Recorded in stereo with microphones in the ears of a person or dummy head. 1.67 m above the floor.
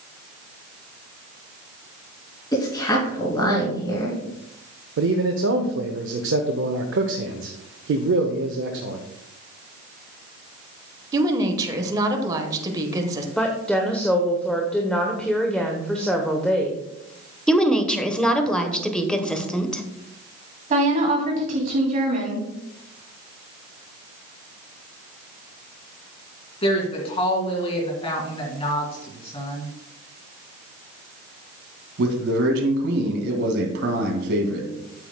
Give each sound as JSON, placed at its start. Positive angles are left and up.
{"t": 2.5, "sound": "a woman speaking", "side_deg": 25, "distance_m": 2.5}
{"t": 5.0, "sound": "a man speaking", "side_deg": -75, "distance_m": 0.7}
{"t": 11.1, "sound": "a woman speaking", "side_deg": -25, "distance_m": 1.1}
{"t": 13.4, "sound": "a woman speaking", "side_deg": 10, "distance_m": 0.8}
{"t": 17.5, "sound": "a woman speaking", "side_deg": 5, "distance_m": 1.0}
{"t": 20.7, "sound": "a woman speaking", "side_deg": -40, "distance_m": 2.5}
{"t": 26.6, "sound": "a woman speaking", "side_deg": 35, "distance_m": 2.0}
{"t": 32.0, "sound": "a man speaking", "side_deg": -70, "distance_m": 2.0}